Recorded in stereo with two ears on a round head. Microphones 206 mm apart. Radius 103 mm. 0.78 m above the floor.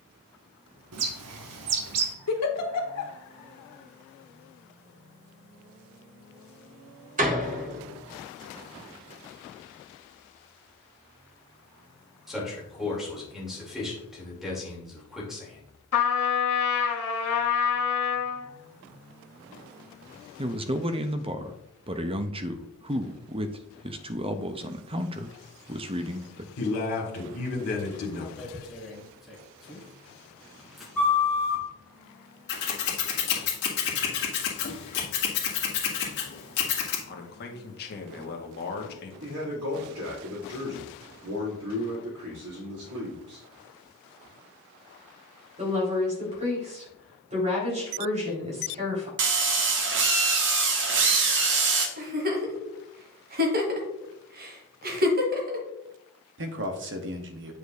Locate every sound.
0.9 s a bird: 75° right (ahead or behind), 0.8 m
2.3 s a giggle: 80° left, 1.3 m
7.2 s a door slam: 35° right (ahead or behind), 1.1 m
12.3 s a man speaking: centre (ahead or behind), 3 m
15.9 s a trumpet: 75° left (ahead or behind), 2 m
20.4 s a man speaking: 25° right (ahead or behind), 0.5 m
26.6 s a man speaking: 65° left (ahead or behind), 2 m
28.4 s tearing paper: centre (ahead or behind), 2 m
30.9 s a flute: 10° left (ahead or behind), 2.5 m
32.5 s scissors: 50° left (ahead or behind), 1.7 m
37.1 s a man speaking: 45° left (ahead or behind), 1.3 m
39.2 s a man speaking: 70° right (ahead or behind), 3 m
45.6 s a woman speaking: 30° right (ahead or behind), 4 m
49.2 s a drill: 55° right (ahead or behind), 1.0 m
52.0 s a giggle: 40° right (ahead or behind), 1.2 m
56.4 s a man speaking: 55° right (ahead or behind), 1.0 m